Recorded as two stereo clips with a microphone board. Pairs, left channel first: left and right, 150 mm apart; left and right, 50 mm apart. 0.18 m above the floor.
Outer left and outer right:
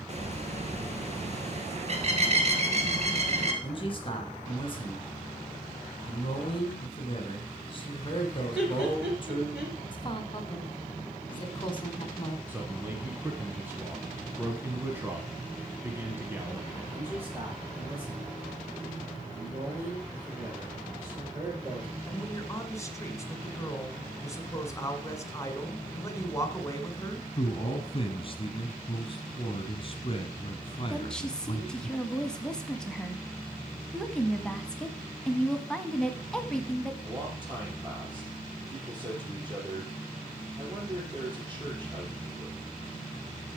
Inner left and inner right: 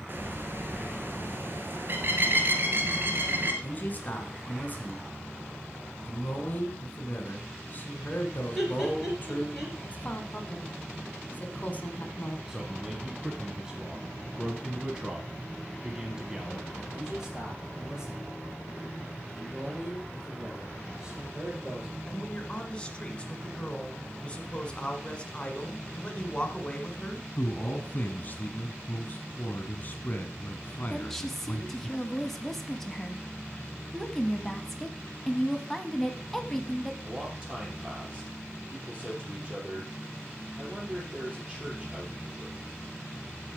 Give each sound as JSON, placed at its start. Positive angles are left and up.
{"t": 0.1, "sound": "a bird", "side_deg": -45, "distance_m": 1.6}
{"t": 3.6, "sound": "a man speaking", "side_deg": 35, "distance_m": 1.8}
{"t": 8.6, "sound": "laughter", "side_deg": -5, "distance_m": 3.0}
{"t": 9.9, "sound": "a woman speaking", "side_deg": 35, "distance_m": 1.4}
{"t": 12.5, "sound": "a man speaking", "side_deg": -15, "distance_m": 1.1}
{"t": 16.9, "sound": "a man speaking", "side_deg": -10, "distance_m": 5.5}
{"t": 22.1, "sound": "a man speaking", "side_deg": 20, "distance_m": 1.5}
{"t": 27.4, "sound": "a man speaking", "side_deg": 35, "distance_m": 1.6}
{"t": 30.9, "sound": "a woman speaking", "side_deg": 5, "distance_m": 1.1}
{"t": 37.0, "sound": "a man speaking", "side_deg": -30, "distance_m": 5.0}